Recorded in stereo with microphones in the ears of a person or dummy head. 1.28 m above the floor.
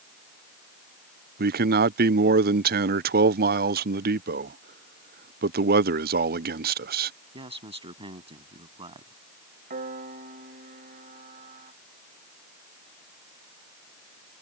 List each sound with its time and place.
1.4 s a man speaking: 45° right (ahead or behind)
7.3 s a man speaking: 30° right (ahead or behind)
9.7 s a piano: 50° right (ahead or behind)